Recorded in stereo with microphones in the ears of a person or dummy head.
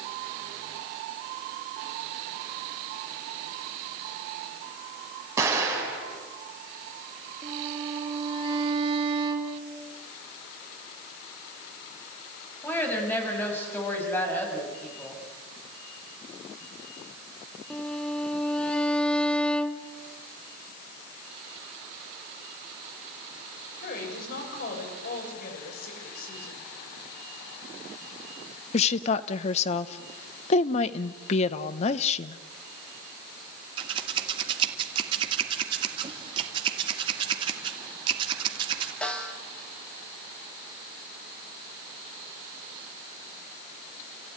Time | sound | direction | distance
5.4 | an explosion | 15° right (ahead or behind) | 5.5 m
7.4 | a violin | 25° right (ahead or behind) | 3 m
12.6 | a woman speaking | 15° left (ahead or behind) | 7 m
17.7 | a violin | 5° left (ahead or behind) | 0.7 m
23.8 | a woman speaking | 60° left (ahead or behind) | 6.5 m
28.7 | a woman speaking | 40° left (ahead or behind) | 0.9 m
33.8 | scissors | 25° right (ahead or behind) | 2 m
39.0 | a snare drum | 10° left (ahead or behind) | 3 m